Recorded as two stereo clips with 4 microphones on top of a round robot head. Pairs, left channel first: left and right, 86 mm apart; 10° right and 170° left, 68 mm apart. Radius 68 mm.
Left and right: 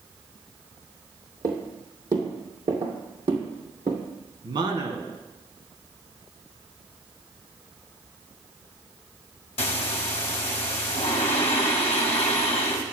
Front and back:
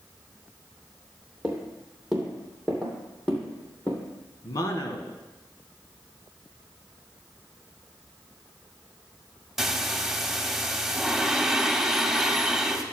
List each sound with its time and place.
1.4 s footsteps: 110° right, 2.5 m; by 4.0 s 75° right, 3 m
4.4 s a man speaking: 55° right, 1.8 m
9.6 s breathing: 85° left, 1.3 m